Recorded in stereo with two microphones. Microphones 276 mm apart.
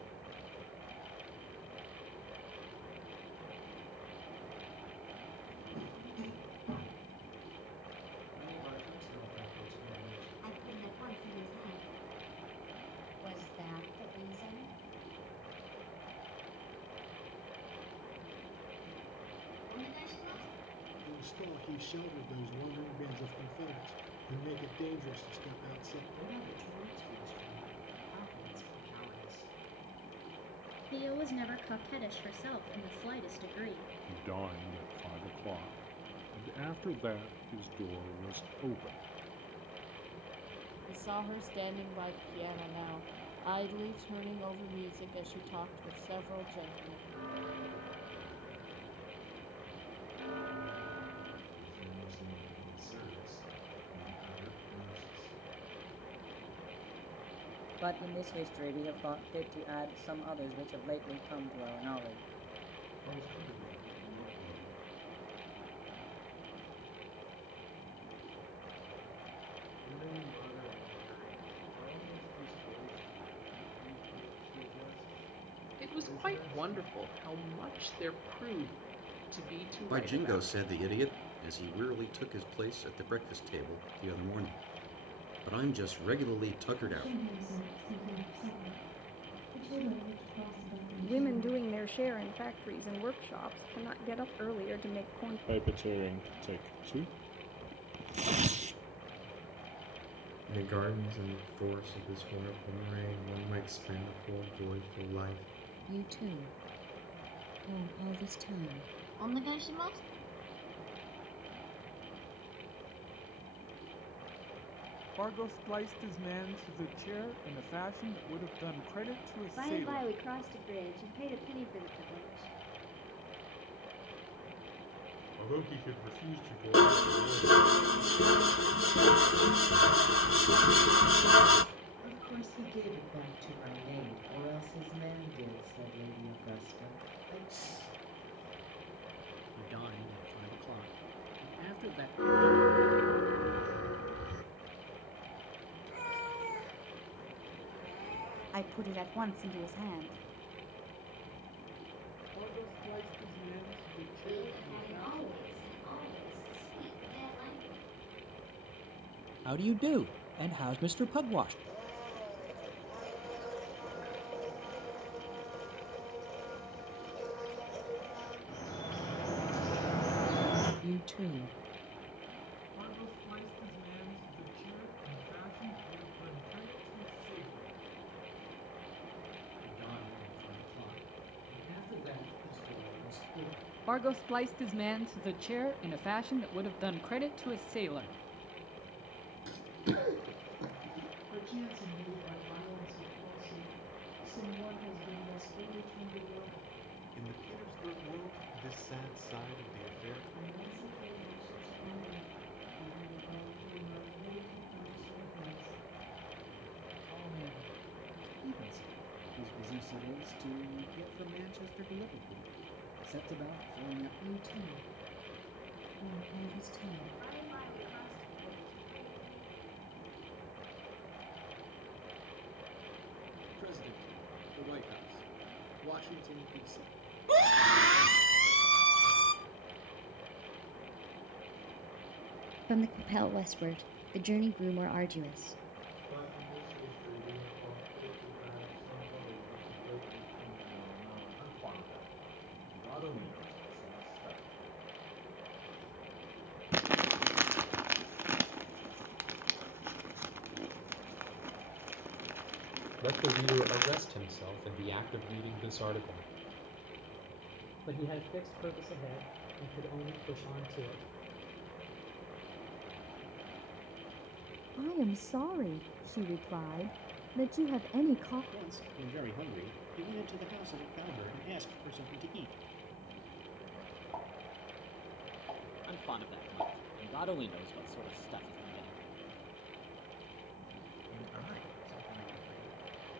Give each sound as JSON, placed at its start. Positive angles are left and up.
{"t": 5.5, "sound": "a drawer", "side_deg": -50, "distance_m": 7.5}
{"t": 8.3, "sound": "a man speaking", "side_deg": -70, "distance_m": 7.5}
{"t": 10.4, "sound": "a woman speaking", "side_deg": 80, "distance_m": 5.5}
{"t": 13.2, "sound": "a woman speaking", "side_deg": 0, "distance_m": 4.0}
{"t": 19.7, "sound": "a woman speaking", "side_deg": 30, "distance_m": 5.0}
{"t": 21.0, "sound": "a man speaking", "side_deg": 50, "distance_m": 1.6}
{"t": 26.1, "sound": "a man speaking", "side_deg": -60, "distance_m": 4.0}
{"t": 30.9, "sound": "a woman speaking", "side_deg": 40, "distance_m": 1.3}
{"t": 34.1, "sound": "a man speaking", "side_deg": -5, "distance_m": 0.6}
{"t": 40.9, "sound": "a woman speaking", "side_deg": -20, "distance_m": 0.9}
{"t": 47.1, "sound": "a bell", "side_deg": -70, "distance_m": 7.0}
{"t": 51.5, "sound": "a man speaking", "side_deg": -75, "distance_m": 8.0}
{"t": 57.8, "sound": "a man speaking", "side_deg": -10, "distance_m": 0.9}
{"t": 63.0, "sound": "a man speaking", "side_deg": -65, "distance_m": 4.5}
{"t": 69.8, "sound": "a man speaking", "side_deg": 65, "distance_m": 5.0}
{"t": 75.8, "sound": "a woman speaking", "side_deg": -5, "distance_m": 1.5}
{"t": 79.9, "sound": "a man speaking", "side_deg": -55, "distance_m": 1.2}
{"t": 86.8, "sound": "a woman speaking", "side_deg": -40, "distance_m": 4.0}
{"t": 91.0, "sound": "a woman speaking", "side_deg": 5, "distance_m": 0.7}
{"t": 95.5, "sound": "tearing paper", "side_deg": -25, "distance_m": 0.6}
{"t": 100.5, "sound": "a man speaking", "side_deg": -55, "distance_m": 1.6}
{"t": 105.9, "sound": "a woman speaking", "side_deg": -35, "distance_m": 0.7}
{"t": 109.2, "sound": "a woman speaking", "side_deg": -15, "distance_m": 1.0}
{"t": 115.2, "sound": "a man speaking", "side_deg": 10, "distance_m": 0.7}
{"t": 119.6, "sound": "a woman speaking", "side_deg": 0, "distance_m": 1.6}
{"t": 125.4, "sound": "a man speaking", "side_deg": 55, "distance_m": 2.5}
{"t": 126.7, "sound": "dishes clattering", "side_deg": 50, "distance_m": 0.6}
{"t": 132.0, "sound": "a woman speaking", "side_deg": -40, "distance_m": 4.0}
{"t": 137.5, "sound": "breathing", "side_deg": 35, "distance_m": 7.0}
{"t": 139.6, "sound": "a man speaking", "side_deg": -50, "distance_m": 1.3}
{"t": 142.2, "sound": "a bell", "side_deg": 55, "distance_m": 0.9}
{"t": 145.8, "sound": "a cat meowing", "side_deg": 40, "distance_m": 4.0}
{"t": 148.5, "sound": "a woman speaking", "side_deg": -10, "distance_m": 1.0}
{"t": 152.3, "sound": "a man speaking", "side_deg": 30, "distance_m": 1.2}
{"t": 154.2, "sound": "a woman speaking", "side_deg": -80, "distance_m": 9.5}
{"t": 159.4, "sound": "a man speaking", "side_deg": -20, "distance_m": 0.6}
{"t": 161.6, "sound": "a blender", "side_deg": 0, "distance_m": 3.0}
{"t": 168.5, "sound": "dripping", "side_deg": 15, "distance_m": 3.5}
{"t": 170.8, "sound": "a woman speaking", "side_deg": -5, "distance_m": 0.7}
{"t": 172.8, "sound": "a man speaking", "side_deg": 75, "distance_m": 6.5}
{"t": 179.6, "sound": "a man speaking", "side_deg": -70, "distance_m": 10.0}
{"t": 183.9, "sound": "a man speaking", "side_deg": -5, "distance_m": 0.9}
{"t": 189.5, "sound": "running footsteps", "side_deg": -50, "distance_m": 1.5}
{"t": 191.3, "sound": "a woman speaking", "side_deg": -25, "distance_m": 6.0}
{"t": 197.2, "sound": "a man speaking", "side_deg": 5, "distance_m": 2.0}
{"t": 200.3, "sound": "a woman speaking", "side_deg": -45, "distance_m": 9.5}
{"t": 206.9, "sound": "a man speaking", "side_deg": -5, "distance_m": 3.5}
{"t": 208.4, "sound": "a man speaking", "side_deg": -40, "distance_m": 1.0}
{"t": 214.2, "sound": "a woman speaking", "side_deg": 30, "distance_m": 3.5}
{"t": 217.2, "sound": "a woman speaking", "side_deg": 75, "distance_m": 8.0}
{"t": 223.5, "sound": "a man speaking", "side_deg": -50, "distance_m": 1.5}
{"t": 227.3, "sound": "a scream", "side_deg": -45, "distance_m": 1.4}
{"t": 232.7, "sound": "a woman speaking", "side_deg": -30, "distance_m": 0.6}
{"t": 236.1, "sound": "a man speaking", "side_deg": -75, "distance_m": 9.0}
{"t": 241.4, "sound": "a man speaking", "side_deg": -10, "distance_m": 3.5}
{"t": 246.7, "sound": "crumpling", "side_deg": -10, "distance_m": 0.7}
{"t": 253.0, "sound": "a man speaking", "side_deg": -20, "distance_m": 1.9}
{"t": 257.9, "sound": "a man speaking", "side_deg": 15, "distance_m": 1.6}
{"t": 264.8, "sound": "a woman speaking", "side_deg": -10, "distance_m": 0.6}
{"t": 268.5, "sound": "a man speaking", "side_deg": -25, "distance_m": 1.6}
{"t": 274.1, "sound": "a pop", "side_deg": -5, "distance_m": 4.0}
{"t": 275.9, "sound": "a man speaking", "side_deg": 20, "distance_m": 0.7}
{"t": 281.1, "sound": "a man speaking", "side_deg": 40, "distance_m": 3.0}